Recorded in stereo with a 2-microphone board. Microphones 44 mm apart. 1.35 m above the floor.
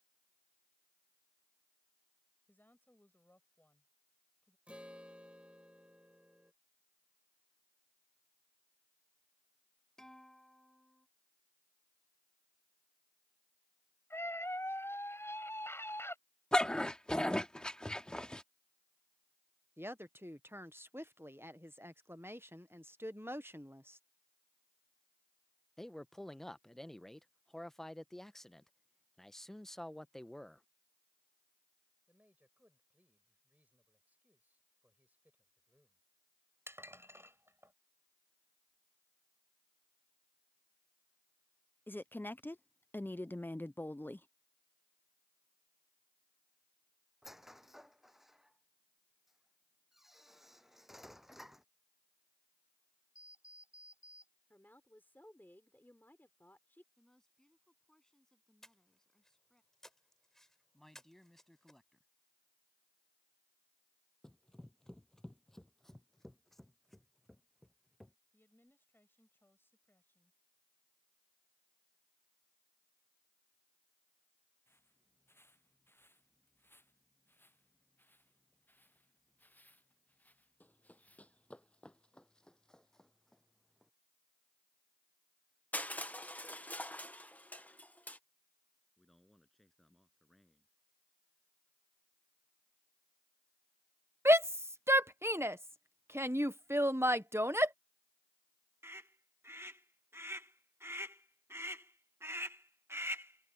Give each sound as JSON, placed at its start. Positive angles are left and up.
{"t": 2.5, "sound": "a woman speaking", "side_deg": 45}
{"t": 4.7, "sound": "a guitar", "side_deg": -25}
{"t": 10.0, "sound": "a guitar", "side_deg": 10}
{"t": 14.1, "sound": "a scream", "side_deg": 70}
{"t": 16.5, "sound": "a dog barking", "side_deg": 20}
{"t": 19.8, "sound": "a woman speaking", "side_deg": -65}
{"t": 25.8, "sound": "a man speaking", "side_deg": 10}
{"t": 32.1, "sound": "a man speaking", "side_deg": -40}
{"t": 36.7, "sound": "dishes clattering", "side_deg": -75}
{"t": 41.9, "sound": "a woman speaking", "side_deg": 50}
{"t": 47.2, "sound": "a squeak", "side_deg": -5}
{"t": 53.1, "sound": "an alarm clock", "side_deg": -30}
{"t": 54.5, "sound": "a woman speaking", "side_deg": 50}
{"t": 57.0, "sound": "a woman speaking", "side_deg": 15}
{"t": 58.6, "sound": "breathing", "side_deg": 10}
{"t": 60.7, "sound": "a man speaking", "side_deg": 10}
{"t": 64.2, "sound": "running footsteps", "side_deg": 15}
{"t": 68.3, "sound": "a woman speaking", "side_deg": 55}
{"t": 74.7, "sound": "footsteps", "side_deg": 70}
{"t": 80.6, "sound": "running footsteps", "side_deg": 40}
{"t": 85.7, "sound": "crushing", "side_deg": 35}
{"t": 89.0, "sound": "a man speaking", "side_deg": 5}
{"t": 94.2, "sound": "a shout", "side_deg": -75}
{"t": 98.8, "sound": "a scream", "side_deg": -70}